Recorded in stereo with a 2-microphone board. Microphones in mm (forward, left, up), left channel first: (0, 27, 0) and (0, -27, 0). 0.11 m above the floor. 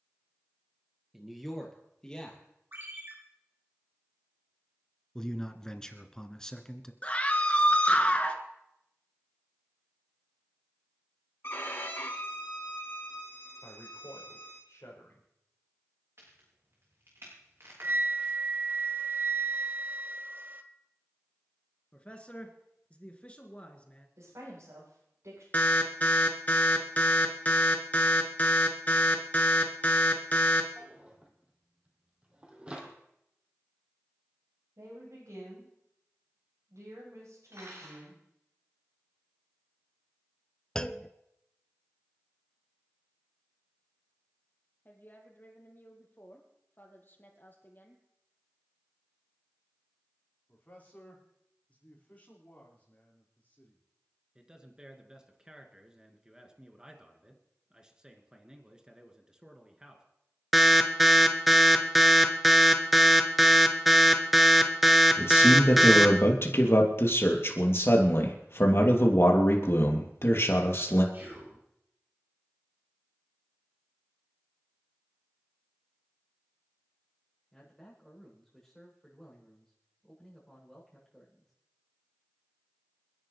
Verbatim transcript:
In New York, yeah. Will you not venture upon a second? I recoiled, shuddering. Professor is the official wise man. Despite himself, Dick... May we begin? Dear Miss Champion. Have you ever driven a mule before? Father Smith asked again. Professor is the official wise man of the city. It doesn't bear the best of characters, and if you ask me what I thought of it, I should say in plain English that it was a disorderly house. It seemed that they were about to give up the search when suddenly, from out of the watery gloom, there shot a slim... At the back are rooms which serve for dwelling rooms, opening upon well-kept gardens.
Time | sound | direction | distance
1.1 | a man speaking | 5° right (ahead or behind) | 2 m
2.7 | a ringtone | 45° right (ahead or behind) | 5.5 m
5.2 | a man speaking | 10° left (ahead or behind) | 1.2 m
7.0 | a scream | 25° left (ahead or behind) | 1.7 m
11.4 | a violin | 45° left (ahead or behind) | 2.5 m
13.6 | a man speaking | 65° left (ahead or behind) | 5 m
16.2 | a crack | 55° right (ahead or behind) | 6 m
17.8 | a flute | 45° right (ahead or behind) | 0.9 m
21.9 | a man speaking | 25° left (ahead or behind) | 1.8 m
24.2 | a woman speaking | 70° right (ahead or behind) | 9.5 m
25.5 | an alarm | 30° left (ahead or behind) | 1.5 m
30.8 | a drawer | 20° right (ahead or behind) | 2.5 m
34.8 | a woman speaking | 75° right (ahead or behind) | 10 m
37.5 | cutlery clinking | 60° right (ahead or behind) | 9 m
40.8 | a clunk | 15° left (ahead or behind) | 0.5 m
44.9 | a woman speaking | 40° left (ahead or behind) | 3 m
50.5 | a man speaking | 30° left (ahead or behind) | 6 m
54.4 | a man speaking | 15° right (ahead or behind) | 1.7 m
60.5 | an alarm | centre (ahead or behind) | 1.1 m
65.2 | a man speaking | 50° left (ahead or behind) | 3 m
71.1 | whispering | 40° right (ahead or behind) | 6 m
77.5 | a man speaking | 5° left (ahead or behind) | 7.5 m